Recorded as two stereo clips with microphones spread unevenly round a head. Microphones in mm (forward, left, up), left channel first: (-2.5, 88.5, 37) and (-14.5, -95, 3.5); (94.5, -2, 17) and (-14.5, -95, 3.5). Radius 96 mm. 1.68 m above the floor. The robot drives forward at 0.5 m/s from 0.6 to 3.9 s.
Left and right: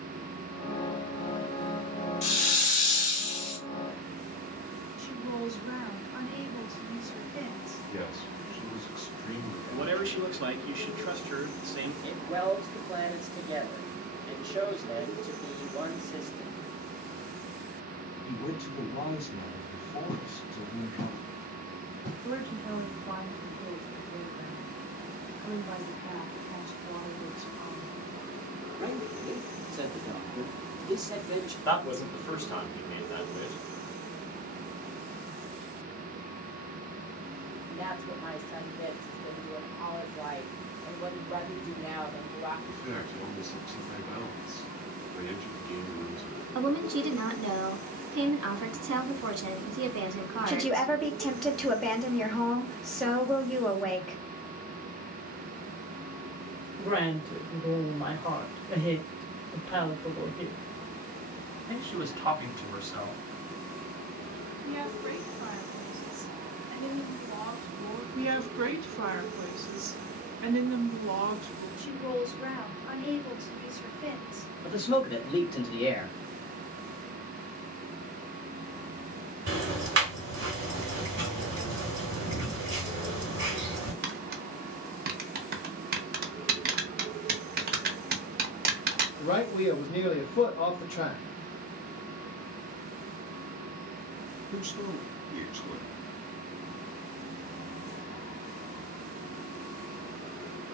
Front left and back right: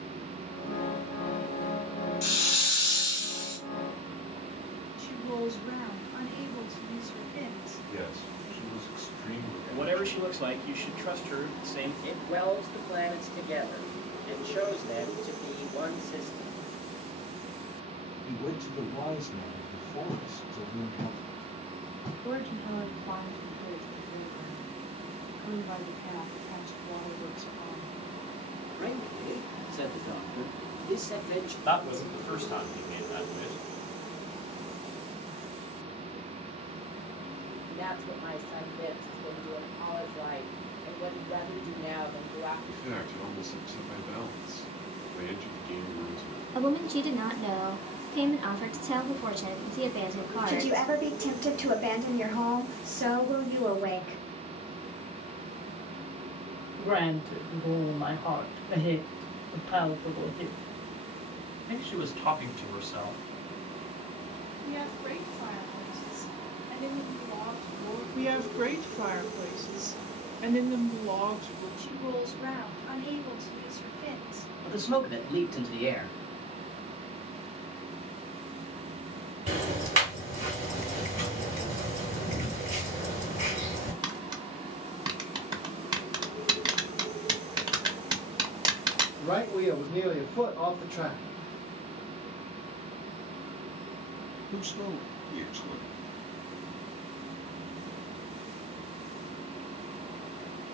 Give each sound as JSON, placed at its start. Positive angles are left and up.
{"t": 2.2, "sound": "a hiss", "azimuth_deg": 55, "distance_m": 0.8}
{"t": 5.0, "sound": "a woman speaking", "azimuth_deg": -170, "distance_m": 2.0}
{"t": 7.9, "sound": "a man speaking", "azimuth_deg": 155, "distance_m": 1.2}
{"t": 9.7, "sound": "a man speaking", "azimuth_deg": -115, "distance_m": 0.9}
{"t": 12.0, "sound": "a man speaking", "azimuth_deg": -165, "distance_m": 0.9}
{"t": 18.2, "sound": "a man speaking", "azimuth_deg": 130, "distance_m": 0.8}
{"t": 20.1, "sound": "footsteps", "azimuth_deg": 140, "distance_m": 1.9}
{"t": 22.2, "sound": "a woman speaking", "azimuth_deg": -170, "distance_m": 2.0}
{"t": 28.8, "sound": "a man speaking", "azimuth_deg": -165, "distance_m": 0.9}
{"t": 31.6, "sound": "a man speaking", "azimuth_deg": 165, "distance_m": 2.0}
{"t": 37.7, "sound": "a woman speaking", "azimuth_deg": -175, "distance_m": 1.6}
{"t": 42.6, "sound": "a man speaking", "azimuth_deg": -170, "distance_m": 2.5}
{"t": 46.5, "sound": "a woman speaking", "azimuth_deg": -90, "distance_m": 1.0}
{"t": 50.5, "sound": "a woman speaking", "azimuth_deg": 170, "distance_m": 0.9}
{"t": 56.8, "sound": "a woman speaking", "azimuth_deg": -165, "distance_m": 2.5}
{"t": 61.7, "sound": "a man speaking", "azimuth_deg": -160, "distance_m": 2.5}
{"t": 64.6, "sound": "a woman speaking", "azimuth_deg": -120, "distance_m": 1.3}
{"t": 68.1, "sound": "a woman speaking", "azimuth_deg": -110, "distance_m": 0.7}
{"t": 71.8, "sound": "a woman speaking", "azimuth_deg": -175, "distance_m": 1.5}
{"t": 74.6, "sound": "a man speaking", "azimuth_deg": 150, "distance_m": 1.5}
{"t": 79.5, "sound": "ticking", "azimuth_deg": -115, "distance_m": 2.0}
{"t": 84.0, "sound": "tapping", "azimuth_deg": -95, "distance_m": 0.6}
{"t": 89.2, "sound": "a man speaking", "azimuth_deg": 120, "distance_m": 0.6}
{"t": 94.5, "sound": "a man speaking", "azimuth_deg": -95, "distance_m": 1.0}